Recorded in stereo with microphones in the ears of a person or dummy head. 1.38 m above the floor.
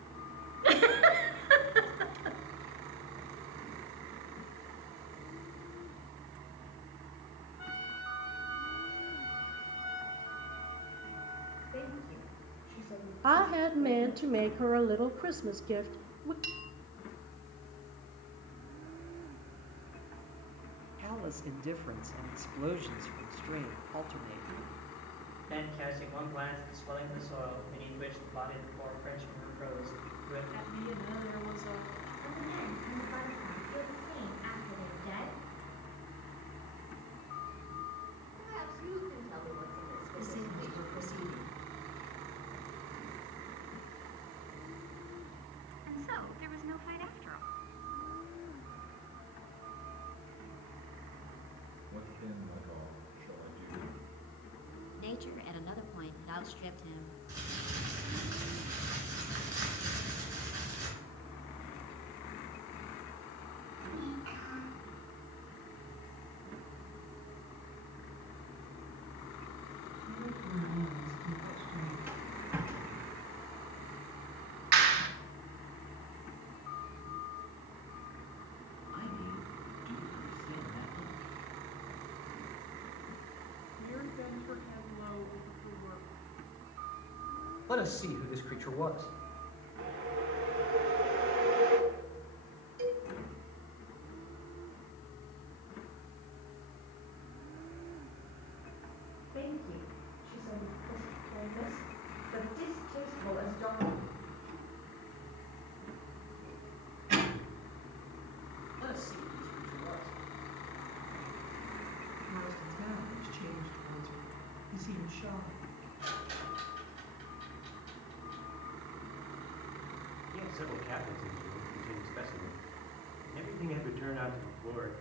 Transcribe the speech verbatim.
Thank you. She said with I so had with meant to much make her a little Christmas gift. Callous indifference and explosions of restraint alternate. Ben casting one glance at the swelling of the soil beneath which the body of the poor Frenchman reposed, grinned. And me and her, there was a. And the men in the butterfly feel the same after they're dead? Perhaps you can tell me what's amiss with The this scenes were patient. proceeding. And so, there was no fight after all. What then, my God, shall I do? Nature at another point had outstripped him. I lift my eyes and quite strange. I mean, do you understand that much? Mary bent her head low over her work. Let us see who this creature was. Thank you, she said with crisp coldness, but distasteful as dark. Let us see who this creature was. Marston's manner was changed towards her. He seemed shy. He had several cabinets in his room containing specimens, and everything had been turned onto the floor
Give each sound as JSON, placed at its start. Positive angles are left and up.
{"t": 0.6, "sound": "a giggle", "side_deg": -75, "distance_m": 0.6}
{"t": 7.6, "sound": "a trumpet", "side_deg": 75, "distance_m": 4.5}
{"t": 11.7, "sound": "a woman speaking", "side_deg": 30, "distance_m": 2.5}
{"t": 13.2, "sound": "a woman speaking", "side_deg": -25, "distance_m": 0.6}
{"t": 16.4, "sound": "a bell", "side_deg": -20, "distance_m": 0.8}
{"t": 21.0, "sound": "a man speaking", "side_deg": -25, "distance_m": 0.7}
{"t": 25.5, "sound": "a man speaking", "side_deg": -5, "distance_m": 5.0}
{"t": 30.5, "sound": "a woman speaking", "side_deg": 70, "distance_m": 1.2}
{"t": 32.2, "sound": "a woman speaking", "side_deg": 85, "distance_m": 3.5}
{"t": 38.4, "sound": "a woman speaking", "side_deg": -20, "distance_m": 2.5}
{"t": 40.2, "sound": "a woman speaking", "side_deg": -85, "distance_m": 3.0}
{"t": 45.9, "sound": "a woman speaking", "side_deg": -65, "distance_m": 0.5}
{"t": 51.9, "sound": "a man speaking", "side_deg": -70, "distance_m": 1.1}
{"t": 55.0, "sound": "a woman speaking", "side_deg": 75, "distance_m": 0.7}
{"t": 57.3, "sound": "crumpling", "side_deg": -20, "distance_m": 4.5}
{"t": 63.9, "sound": "a child speaking", "side_deg": -65, "distance_m": 4.0}
{"t": 70.0, "sound": "a woman speaking", "side_deg": -75, "distance_m": 5.0}
{"t": 72.1, "sound": "a rattle", "side_deg": -10, "distance_m": 1.2}
{"t": 74.7, "sound": "a clap", "side_deg": -85, "distance_m": 2.5}
{"t": 78.9, "sound": "a man speaking", "side_deg": 40, "distance_m": 4.5}
{"t": 83.8, "sound": "a woman speaking", "side_deg": 55, "distance_m": 1.0}
{"t": 87.7, "sound": "a man speaking", "side_deg": 15, "distance_m": 1.8}
{"t": 89.8, "sound": "a whoosh", "side_deg": -65, "distance_m": 1.2}
{"t": 92.8, "sound": "a cowbell", "side_deg": -60, "distance_m": 6.0}
{"t": 99.3, "sound": "a woman speaking", "side_deg": 75, "distance_m": 2.5}
{"t": 103.8, "sound": "a door slam", "side_deg": -45, "distance_m": 6.0}
{"t": 108.8, "sound": "a man speaking", "side_deg": 50, "distance_m": 3.5}
{"t": 112.3, "sound": "a woman speaking", "side_deg": -60, "distance_m": 4.5}
{"t": 116.0, "sound": "a rattle", "side_deg": -40, "distance_m": 3.5}
{"t": 120.3, "sound": "a man speaking", "side_deg": -5, "distance_m": 2.5}